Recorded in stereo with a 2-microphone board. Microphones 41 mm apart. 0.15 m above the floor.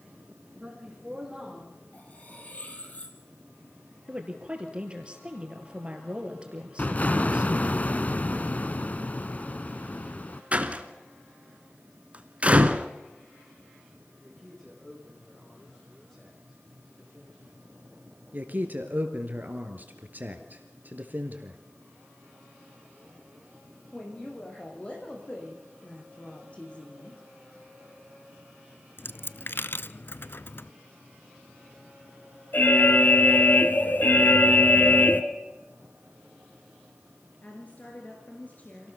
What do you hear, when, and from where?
0.6 s a woman speaking: 5° right (ahead or behind), 8 m; by 1.8 s centre (ahead or behind), 9 m
1.9 s cutlery clinking: 40° left (ahead or behind), 3 m
4.1 s a woman speaking: 30° right (ahead or behind), 3.5 m
6.8 s an explosion: 35° left (ahead or behind), 0.7 m
10.5 s a door slam: 30° right (ahead or behind), 1.4 m
14.2 s a man speaking: 10° left (ahead or behind), 9.5 m
18.3 s a man speaking: 45° right (ahead or behind), 3 m
23.9 s a woman speaking: 35° left (ahead or behind), 6.5 m
29.0 s a dropped coin: 55° left (ahead or behind), 0.5 m
32.5 s an alarm: 45° left (ahead or behind), 1.3 m
37.4 s a woman speaking: 40° left (ahead or behind), 3 m